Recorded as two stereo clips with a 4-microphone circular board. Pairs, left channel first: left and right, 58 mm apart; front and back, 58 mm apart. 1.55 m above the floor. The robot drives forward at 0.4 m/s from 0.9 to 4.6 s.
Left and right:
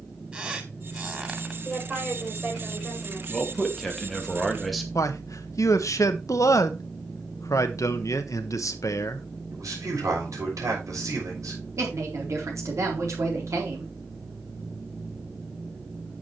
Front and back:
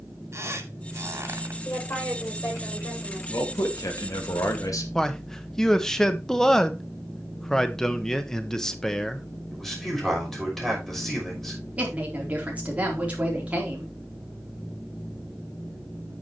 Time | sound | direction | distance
0.3 | a squeak | 155° right | 1.8 m
1.6 | a woman speaking | 15° right | 6.5 m
3.3 | a man speaking | straight ahead | 2.5 m
5.0 | a man speaking | 80° left | 1.2 m
9.5 | a man speaking | 85° right | 6 m
11.8 | a woman speaking | 115° right | 4 m